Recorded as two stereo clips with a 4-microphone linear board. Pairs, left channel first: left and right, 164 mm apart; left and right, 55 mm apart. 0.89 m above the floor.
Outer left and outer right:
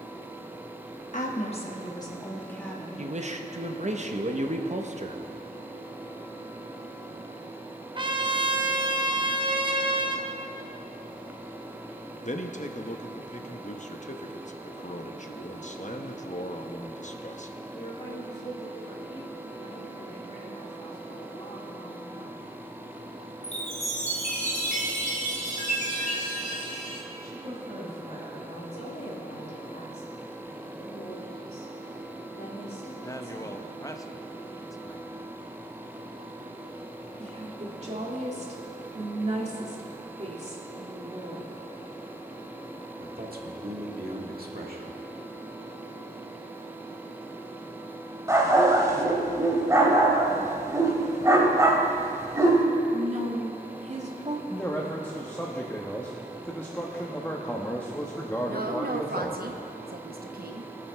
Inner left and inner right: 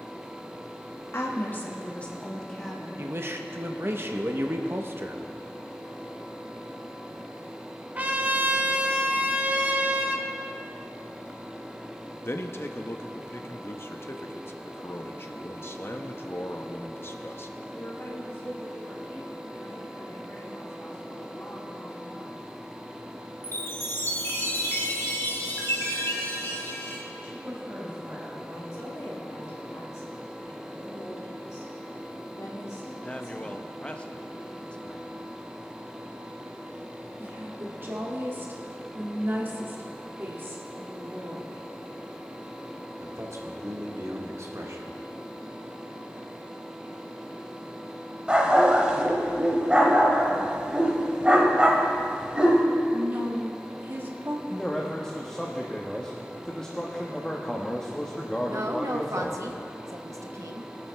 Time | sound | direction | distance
1.1 | a woman speaking | 50° left (ahead or behind) | 1.7 m
3.0 | a man speaking | 45° right (ahead or behind) | 0.9 m
8.0 | a trumpet | 30° right (ahead or behind) | 0.9 m
12.2 | a man speaking | 45° left (ahead or behind) | 0.9 m
17.7 | a woman speaking | 40° left (ahead or behind) | 2 m
23.4 | a chime | 45° left (ahead or behind) | 2 m
27.2 | a woman speaking | 40° right (ahead or behind) | 5 m
28.7 | a woman speaking | 75° left (ahead or behind) | 3 m
33.0 | a man speaking | 20° left (ahead or behind) | 0.7 m
37.2 | a woman speaking | 40° right (ahead or behind) | 2 m
43.0 | a man speaking | 65° right (ahead or behind) | 1.7 m
48.3 | a dog barking | 20° right (ahead or behind) | 1.4 m
52.9 | a woman speaking | 40° right (ahead or behind) | 1.7 m
54.5 | a man speaking | 15° left (ahead or behind) | 1.0 m
58.5 | a woman speaking | 65° right (ahead or behind) | 0.8 m